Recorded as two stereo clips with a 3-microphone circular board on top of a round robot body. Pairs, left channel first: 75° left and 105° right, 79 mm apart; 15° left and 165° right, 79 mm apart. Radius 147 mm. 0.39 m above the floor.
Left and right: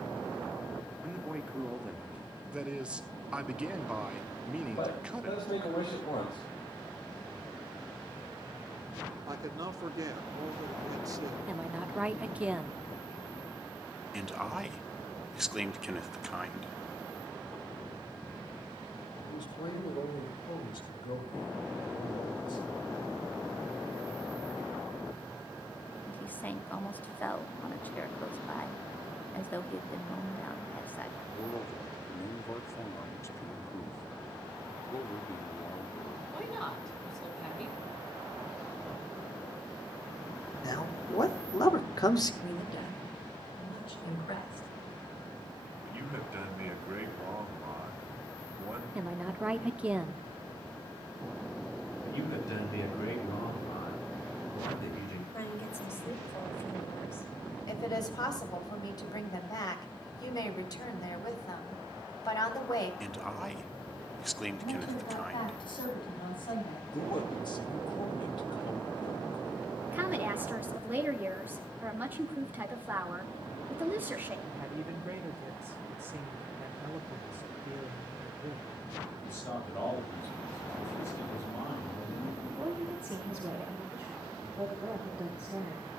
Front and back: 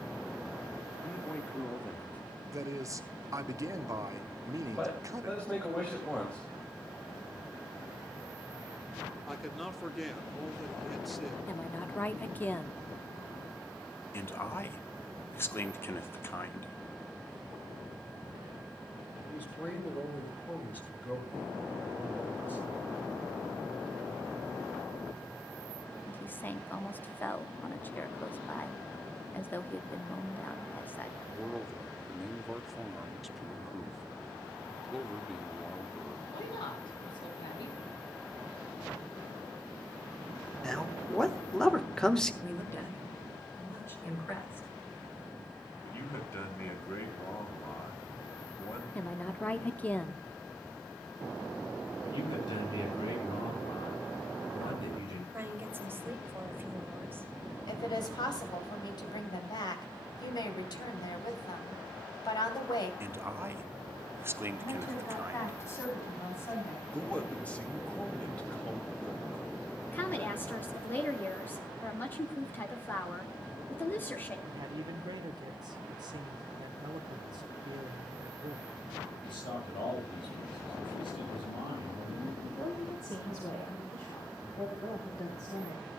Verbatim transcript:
That is, I began by meaning but to cut let it. Let us make a wish at once. I could not forget all that I had said. Am I not right again? And I, exclaimed Kenneth the Kind. It was plain that only the ponies could go here. He sank, almost fell on a chair close by, as though he had been mown down by a cycle. Moreover, the name of our farm was pure proof. Clover being a wild bird. Why not? So happy. Now, what lover comes? We looked at him, much impressed. You have done me a great wrong, Ron. One. Am I not right again? You have done me a great wrong, Ron. One that you do. Try and get some sleep for a few hours. If it is possible for me to bring them back, you may return there with them. But on the way. And I, exclaimed Kenneth the Kind. Who would have seen Corbin to come? Comet asters of later years are a much improved type of flower with a looser shape. Had even greater gifts, it seemed, and eloquence appearing in the room. He stopped at all of these places, twisted his mind. Before he could see his way out, what the girl had done sooner,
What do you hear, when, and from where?
1.0 s a man speaking: 40° right, 1.5 m
2.5 s a man speaking: 175° right, 1.3 m
4.8 s a man speaking: 90° left, 4 m
9.3 s a man speaking: 75° right, 1.2 m
11.5 s a woman speaking: 40° right, 1.0 m
14.1 s a man speaking: 25° right, 1.2 m
19.2 s a man speaking: 85° left, 6.5 m
26.1 s a woman speaking: 40° left, 1.0 m
31.3 s a man speaking: 110° left, 1.0 m
36.3 s a woman speaking: 10° right, 5 m
40.6 s a man speaking: 95° left, 1.5 m
42.4 s a woman speaking: 75° left, 5.5 m
45.8 s a man speaking: 40° right, 3 m
49.0 s a woman speaking: 40° right, 0.9 m
52.0 s a man speaking: 30° left, 6.5 m
55.3 s a woman speaking: 135° left, 2.5 m
57.7 s a woman speaking: 40° left, 3 m
63.0 s a man speaking: 165° left, 0.9 m
64.6 s a woman speaking: 70° left, 5.5 m
66.9 s a man speaking: 90° left, 2.5 m
69.9 s a woman speaking: 45° right, 1.9 m
74.5 s a man speaking: 155° right, 1.3 m
79.2 s a man speaking: 15° left, 7.5 m
82.4 s a woman speaking: 35° right, 3 m